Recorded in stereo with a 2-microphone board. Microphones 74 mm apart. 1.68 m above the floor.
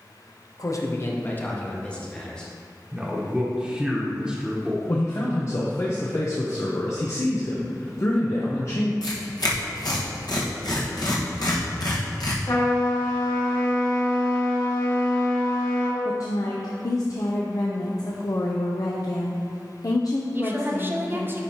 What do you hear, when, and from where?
0.6 s a man speaking: 55° left (ahead or behind), 0.9 m; by 2.5 s 10° left (ahead or behind), 2 m
2.9 s a man speaking: 10° right (ahead or behind), 1.0 m
4.9 s a man speaking: 40° left (ahead or behind), 0.8 m
9.0 s tearing paper: 70° left (ahead or behind), 1.4 m
12.5 s a trumpet: 75° left (ahead or behind), 2 m
16.1 s a woman speaking: 55° left (ahead or behind), 0.6 m
20.3 s a woman speaking: 30° right (ahead or behind), 0.6 m